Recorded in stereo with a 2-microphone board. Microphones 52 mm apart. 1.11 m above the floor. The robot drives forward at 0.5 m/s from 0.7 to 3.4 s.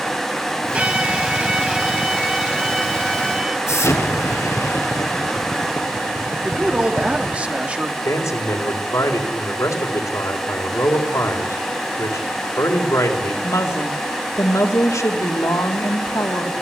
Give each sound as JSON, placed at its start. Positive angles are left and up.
{"t": 0.7, "sound": "a violin", "side_deg": -20, "distance_m": 1.1}
{"t": 3.7, "sound": "an explosion", "side_deg": 70, "distance_m": 4.0}
{"t": 6.4, "sound": "a woman speaking", "side_deg": -20, "distance_m": 2.0}
{"t": 8.1, "sound": "a man speaking", "side_deg": 75, "distance_m": 3.5}
{"t": 13.4, "sound": "a woman speaking", "side_deg": 80, "distance_m": 3.0}